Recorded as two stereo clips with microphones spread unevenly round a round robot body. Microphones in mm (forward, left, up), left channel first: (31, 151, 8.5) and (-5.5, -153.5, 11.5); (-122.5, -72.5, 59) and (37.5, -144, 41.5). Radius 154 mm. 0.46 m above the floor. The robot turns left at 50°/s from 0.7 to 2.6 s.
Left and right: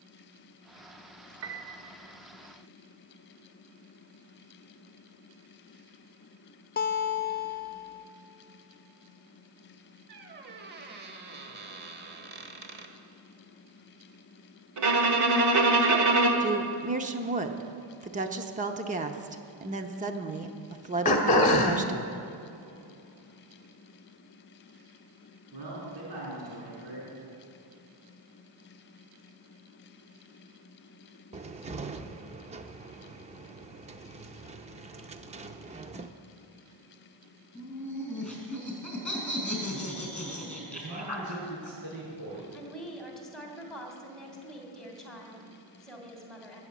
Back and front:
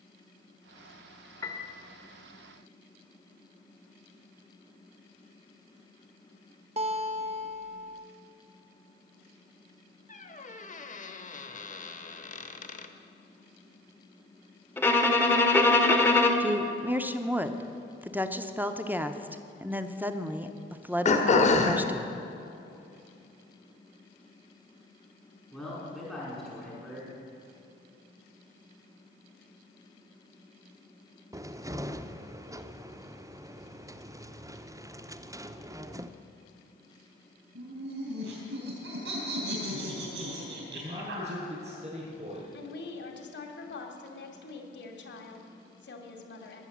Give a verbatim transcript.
To Mersham Wood the Duchess felt aghast, and then suddenly a flood of memories rushed her. Well, goodbye, Mister Redbird. The map presented steady point. And we are to start for Boston next week, dear child, Sylvia's mother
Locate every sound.
1.4 s a piano: 130° right, 1.8 m; by 1.7 s 145° right, 1.8 m
6.8 s a guitar: 25° left, 0.8 m
10.1 s a squeak: 155° right, 1.2 m
14.8 s a violin: 125° right, 1.8 m
16.4 s a woman speaking: 75° right, 0.9 m
21.1 s throat clearing: 130° left, 1.4 m
25.5 s a man speaking: 115° right, 6 m
31.3 s a cupboard door: 55° right, 0.7 m
37.5 s laughter: 5° right, 4.5 m
40.7 s a man speaking: 70° right, 6 m
42.5 s a woman speaking: 170° left, 2.5 m